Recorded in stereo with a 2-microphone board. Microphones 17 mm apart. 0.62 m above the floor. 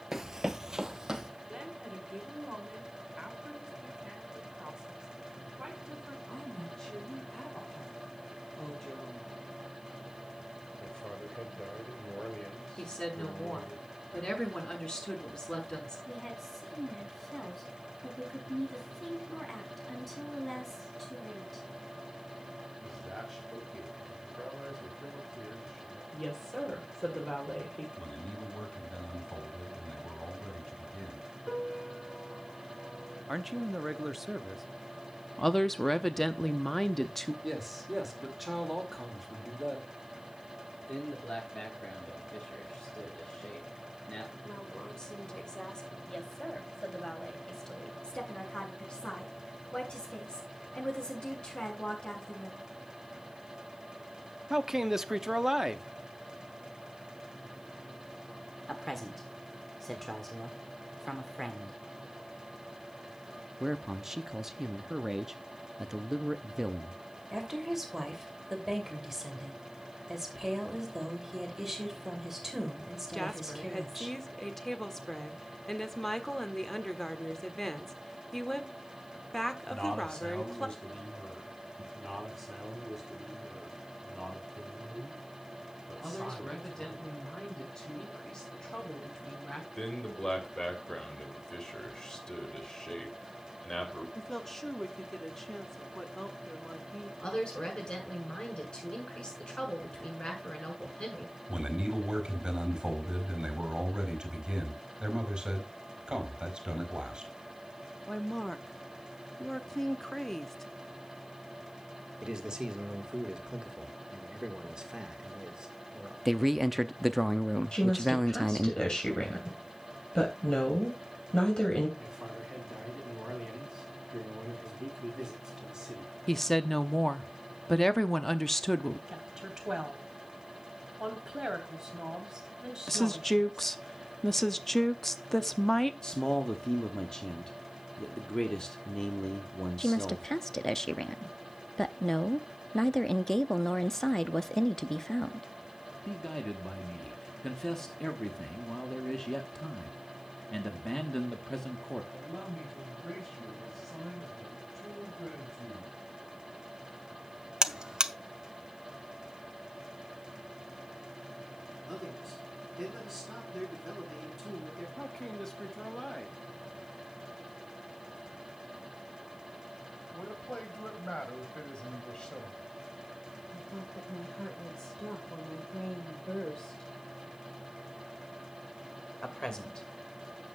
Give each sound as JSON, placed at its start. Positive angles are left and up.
{"t": 0.1, "sound": "running footsteps", "side_deg": -25, "distance_m": 0.6}
{"t": 1.5, "sound": "a woman speaking", "side_deg": -45, "distance_m": 3.0}
{"t": 6.3, "sound": "a woman speaking", "side_deg": 35, "distance_m": 4.5}
{"t": 10.8, "sound": "a man speaking", "side_deg": 70, "distance_m": 3.5}
{"t": 12.8, "sound": "a woman speaking", "side_deg": 70, "distance_m": 5.5}
{"t": 16.1, "sound": "a woman speaking", "side_deg": 5, "distance_m": 4.5}
{"t": 22.8, "sound": "a man speaking", "side_deg": -10, "distance_m": 4.5}
{"t": 26.1, "sound": "a woman speaking", "side_deg": 30, "distance_m": 3.0}
{"t": 28.0, "sound": "a man speaking", "side_deg": 80, "distance_m": 4.0}
{"t": 31.5, "sound": "a piano", "side_deg": 0, "distance_m": 2.5}
{"t": 33.3, "sound": "a man speaking", "side_deg": -15, "distance_m": 0.7}
{"t": 35.4, "sound": "a woman speaking", "side_deg": 15, "distance_m": 0.6}
{"t": 37.4, "sound": "a man speaking", "side_deg": -5, "distance_m": 2.0}
{"t": 40.8, "sound": "a man speaking", "side_deg": 80, "distance_m": 5.5}
{"t": 44.4, "sound": "a woman speaking", "side_deg": 45, "distance_m": 2.5}
{"t": 46.0, "sound": "a woman speaking", "side_deg": 25, "distance_m": 3.5}
{"t": 48.0, "sound": "a woman speaking", "side_deg": 80, "distance_m": 6.0}
{"t": 54.5, "sound": "a man speaking", "side_deg": -30, "distance_m": 0.7}
{"t": 58.7, "sound": "a man speaking", "side_deg": 5, "distance_m": 1.4}
{"t": 63.6, "sound": "a man speaking", "side_deg": -25, "distance_m": 0.7}
{"t": 67.3, "sound": "a woman speaking", "side_deg": -20, "distance_m": 3.0}
{"t": 73.1, "sound": "a woman speaking", "side_deg": 25, "distance_m": 1.5}
{"t": 79.7, "sound": "a man speaking", "side_deg": 80, "distance_m": 4.0}
{"t": 81.9, "sound": "a man speaking", "side_deg": 0, "distance_m": 6.0}
{"t": 86.0, "sound": "a woman speaking", "side_deg": 35, "distance_m": 4.5}
{"t": 89.8, "sound": "a man speaking", "side_deg": 50, "distance_m": 3.0}
{"t": 94.2, "sound": "a woman speaking", "side_deg": 25, "distance_m": 1.5}
{"t": 97.2, "sound": "a woman speaking", "side_deg": 75, "distance_m": 6.0}
{"t": 101.5, "sound": "a man speaking", "side_deg": -60, "distance_m": 4.5}
{"t": 108.1, "sound": "a woman speaking", "side_deg": 20, "distance_m": 0.9}
{"t": 112.2, "sound": "a man speaking", "side_deg": -60, "distance_m": 1.7}
{"t": 116.2, "sound": "a man speaking", "side_deg": -10, "distance_m": 0.6}
{"t": 117.7, "sound": "a woman speaking", "side_deg": 75, "distance_m": 3.0}
{"t": 122.0, "sound": "a man speaking", "side_deg": -40, "distance_m": 5.0}
{"t": 126.3, "sound": "a woman speaking", "side_deg": 15, "distance_m": 0.7}
{"t": 129.1, "sound": "a woman speaking", "side_deg": -40, "distance_m": 3.0}
{"t": 132.9, "sound": "a woman speaking", "side_deg": 15, "distance_m": 0.6}
{"t": 136.0, "sound": "a man speaking", "side_deg": 45, "distance_m": 1.1}
{"t": 139.8, "sound": "a woman speaking", "side_deg": 25, "distance_m": 0.5}
{"t": 146.1, "sound": "a man speaking", "side_deg": 25, "distance_m": 1.2}
{"t": 152.1, "sound": "a man speaking", "side_deg": 5, "distance_m": 4.0}
{"t": 157.6, "sound": "a buzzer", "side_deg": -55, "distance_m": 0.6}
{"t": 161.8, "sound": "a man speaking", "side_deg": -5, "distance_m": 7.0}
{"t": 165.0, "sound": "a man speaking", "side_deg": 25, "distance_m": 1.2}
{"t": 170.1, "sound": "a man speaking", "side_deg": 75, "distance_m": 3.0}
{"t": 173.5, "sound": "a woman speaking", "side_deg": 60, "distance_m": 1.9}
{"t": 179.2, "sound": "a man speaking", "side_deg": 60, "distance_m": 2.5}